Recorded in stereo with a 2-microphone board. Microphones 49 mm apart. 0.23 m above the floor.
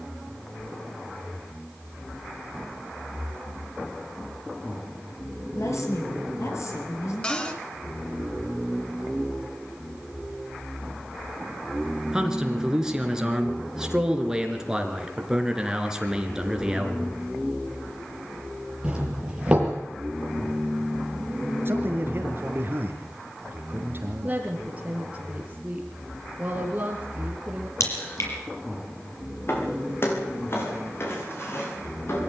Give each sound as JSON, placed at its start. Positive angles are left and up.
{"t": 5.5, "sound": "a woman speaking", "side_deg": 75, "distance_m": 6.0}
{"t": 7.2, "sound": "a cupboard door", "side_deg": 20, "distance_m": 1.9}
{"t": 12.1, "sound": "a man speaking", "side_deg": -15, "distance_m": 3.5}
{"t": 18.8, "sound": "a doorbell", "side_deg": -20, "distance_m": 6.0}
{"t": 21.6, "sound": "a man speaking", "side_deg": -50, "distance_m": 3.5}
{"t": 24.2, "sound": "a woman speaking", "side_deg": -30, "distance_m": 4.0}
{"t": 27.8, "sound": "a crack", "side_deg": 75, "distance_m": 6.5}
{"t": 29.5, "sound": "footsteps", "side_deg": 50, "distance_m": 9.0}